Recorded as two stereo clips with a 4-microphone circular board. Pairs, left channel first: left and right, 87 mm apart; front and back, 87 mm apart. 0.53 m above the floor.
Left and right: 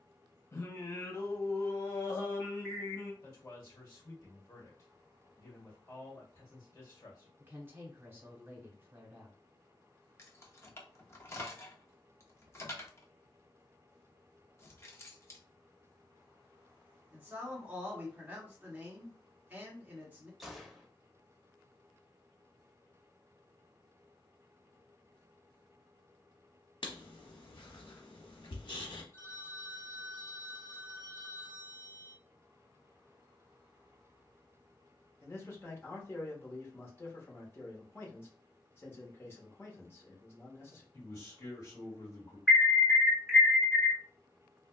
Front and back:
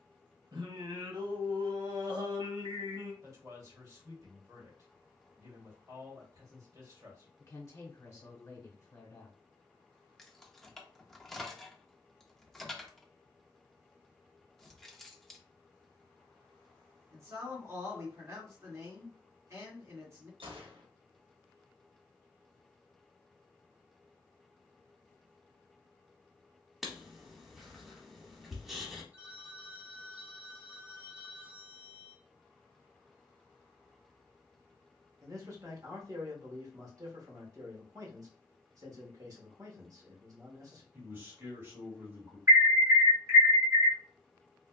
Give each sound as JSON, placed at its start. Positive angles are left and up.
{"t": 0.5, "sound": "singing", "azimuth_deg": 145, "distance_m": 0.8}
{"t": 3.2, "sound": "a man speaking", "azimuth_deg": 140, "distance_m": 1.9}
{"t": 7.4, "sound": "a woman speaking", "azimuth_deg": -35, "distance_m": 1.0}
{"t": 10.2, "sound": "keys jangling", "azimuth_deg": 80, "distance_m": 0.6}
{"t": 17.1, "sound": "a man speaking", "azimuth_deg": -150, "distance_m": 1.6}
{"t": 20.4, "sound": "a gunshot", "azimuth_deg": 180, "distance_m": 0.7}
{"t": 26.8, "sound": "writing", "azimuth_deg": 95, "distance_m": 0.9}
{"t": 29.1, "sound": "a phone ringing", "azimuth_deg": 45, "distance_m": 1.3}
{"t": 35.2, "sound": "a man speaking", "azimuth_deg": 145, "distance_m": 1.1}
{"t": 40.9, "sound": "a man speaking", "azimuth_deg": 125, "distance_m": 1.7}
{"t": 42.5, "sound": "an alarm", "azimuth_deg": -170, "distance_m": 0.9}